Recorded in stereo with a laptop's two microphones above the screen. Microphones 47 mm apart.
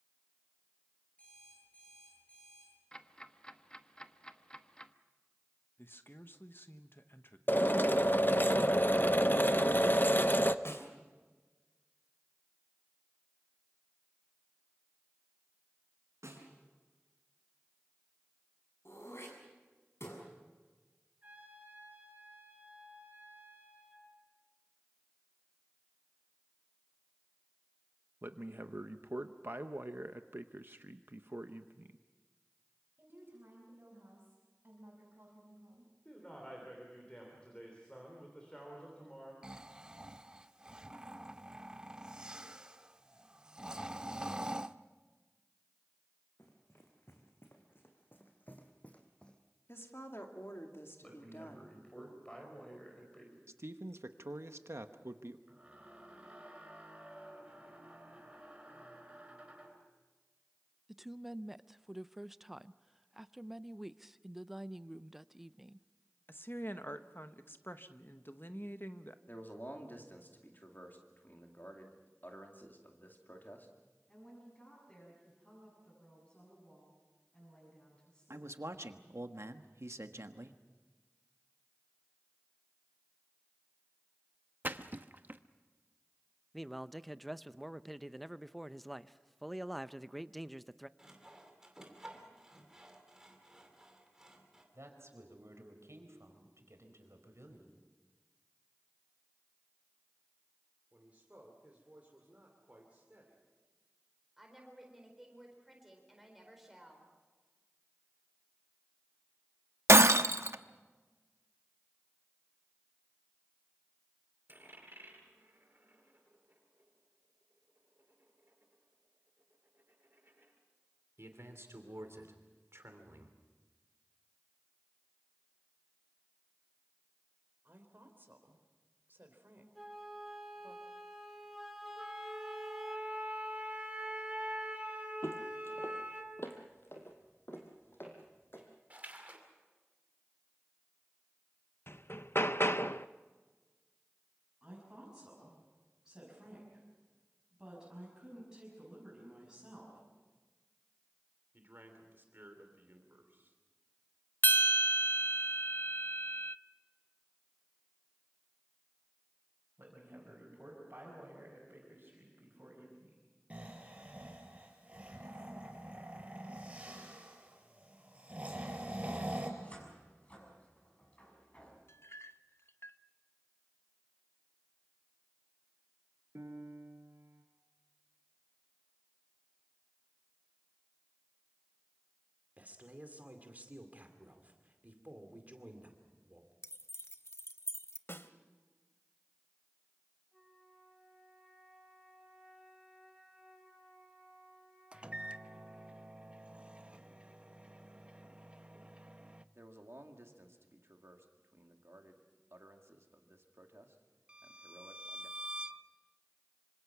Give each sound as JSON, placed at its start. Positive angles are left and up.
{"t": 1.2, "sound": "an alarm clock", "side_deg": 30, "distance_m": 10.0}
{"t": 2.9, "sound": "ticking", "side_deg": 20, "distance_m": 1.0}
{"t": 5.8, "sound": "a man speaking", "side_deg": 50, "distance_m": 1.1}
{"t": 7.5, "sound": "a drill", "side_deg": 45, "distance_m": 0.7}
{"t": 10.7, "sound": "a snare drum", "side_deg": 65, "distance_m": 3.0}
{"t": 16.2, "sound": "a snare drum", "side_deg": -85, "distance_m": 5.0}
{"t": 18.9, "sound": "throat clearing", "side_deg": 65, "distance_m": 6.5}
{"t": 21.2, "sound": "a trumpet", "side_deg": -30, "distance_m": 5.5}
{"t": 28.2, "sound": "a man speaking", "side_deg": -50, "distance_m": 0.7}
{"t": 33.0, "sound": "a woman speaking", "side_deg": -50, "distance_m": 5.0}
{"t": 36.0, "sound": "a man speaking", "side_deg": 25, "distance_m": 3.0}
{"t": 39.4, "sound": "snoring", "side_deg": -20, "distance_m": 0.6}
{"t": 46.4, "sound": "running footsteps", "side_deg": 65, "distance_m": 4.5}
{"t": 49.7, "sound": "a woman speaking", "side_deg": 60, "distance_m": 2.0}
{"t": 51.0, "sound": "a man speaking", "side_deg": 20, "distance_m": 5.5}
{"t": 53.5, "sound": "a man speaking", "side_deg": -70, "distance_m": 0.9}
{"t": 55.5, "sound": "a squeak", "side_deg": -20, "distance_m": 8.0}
{"t": 60.9, "sound": "a woman speaking", "side_deg": -5, "distance_m": 0.5}
{"t": 66.3, "sound": "a woman speaking", "side_deg": 50, "distance_m": 0.9}
{"t": 69.3, "sound": "a man speaking", "side_deg": 45, "distance_m": 2.5}
{"t": 74.1, "sound": "a woman speaking", "side_deg": 20, "distance_m": 8.5}
{"t": 78.3, "sound": "a man speaking", "side_deg": -75, "distance_m": 1.3}
{"t": 84.6, "sound": "a splash", "side_deg": -45, "distance_m": 1.0}
{"t": 86.5, "sound": "a man speaking", "side_deg": 0, "distance_m": 0.7}
{"t": 91.0, "sound": "sawing", "side_deg": -15, "distance_m": 2.5}
{"t": 94.7, "sound": "a woman speaking", "side_deg": -80, "distance_m": 4.5}
{"t": 100.9, "sound": "a man speaking", "side_deg": -30, "distance_m": 2.5}
{"t": 104.4, "sound": "a woman speaking", "side_deg": -5, "distance_m": 4.0}
{"t": 109.9, "sound": "breaking glass", "side_deg": -65, "distance_m": 0.8}
{"t": 114.5, "sound": "a dropped coin", "side_deg": -50, "distance_m": 9.0}
{"t": 121.2, "sound": "a man speaking", "side_deg": -70, "distance_m": 3.0}
{"t": 127.7, "sound": "a woman speaking", "side_deg": -45, "distance_m": 4.0}
{"t": 129.8, "sound": "a flute", "side_deg": -5, "distance_m": 2.5}
{"t": 132.0, "sound": "a flute", "side_deg": -30, "distance_m": 4.0}
{"t": 135.2, "sound": "footsteps", "side_deg": 60, "distance_m": 2.0}
{"t": 138.9, "sound": "a splash", "side_deg": -35, "distance_m": 2.5}
{"t": 141.9, "sound": "hammering", "side_deg": 60, "distance_m": 0.5}
{"t": 144.6, "sound": "a woman speaking", "side_deg": -15, "distance_m": 5.5}
{"t": 151.5, "sound": "a man speaking", "side_deg": -50, "distance_m": 3.0}
{"t": 154.4, "sound": "a bell", "side_deg": 45, "distance_m": 0.6}
{"t": 159.8, "sound": "a man speaking", "side_deg": -45, "distance_m": 5.5}
{"t": 163.5, "sound": "snoring", "side_deg": -30, "distance_m": 4.0}
{"t": 169.6, "sound": "a cupboard door", "side_deg": 30, "distance_m": 7.0}
{"t": 171.9, "sound": "a clink", "side_deg": 65, "distance_m": 0.6}
{"t": 176.3, "sound": "a piano", "side_deg": -75, "distance_m": 3.0}
{"t": 182.6, "sound": "a man speaking", "side_deg": -35, "distance_m": 2.5}
{"t": 186.6, "sound": "keys jangling", "side_deg": 65, "distance_m": 0.6}
{"t": 188.1, "sound": "a snare drum", "side_deg": 55, "distance_m": 1.1}
{"t": 190.3, "sound": "a flute", "side_deg": 5, "distance_m": 5.5}
{"t": 194.9, "sound": "a microwave", "side_deg": -25, "distance_m": 0.8}
{"t": 199.6, "sound": "a man speaking", "side_deg": -65, "distance_m": 2.0}
{"t": 204.3, "sound": "a violin", "side_deg": -25, "distance_m": 0.6}